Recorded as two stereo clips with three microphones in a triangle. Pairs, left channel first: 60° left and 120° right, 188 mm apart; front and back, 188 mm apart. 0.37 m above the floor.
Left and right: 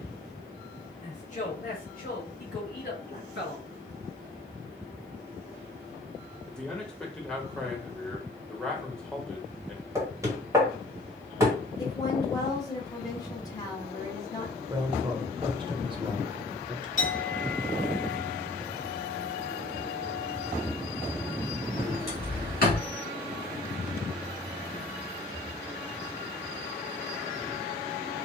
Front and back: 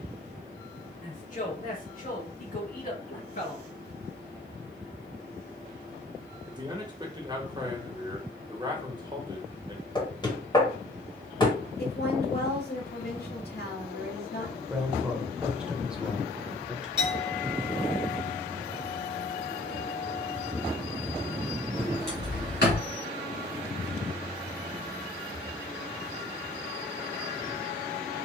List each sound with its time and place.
1.0 s a man speaking: 25° left, 1.5 m; by 3.6 s 40° left, 3 m
6.5 s a man speaking: 140° left, 1.3 m
9.9 s knocking: 55° right, 1.5 m
11.8 s a woman speaking: 5° right, 2.5 m
14.7 s a woman speaking: 100° right, 1.0 m
17.0 s a clink: 20° left, 2.5 m
21.7 s a sliding door: 25° left, 2 m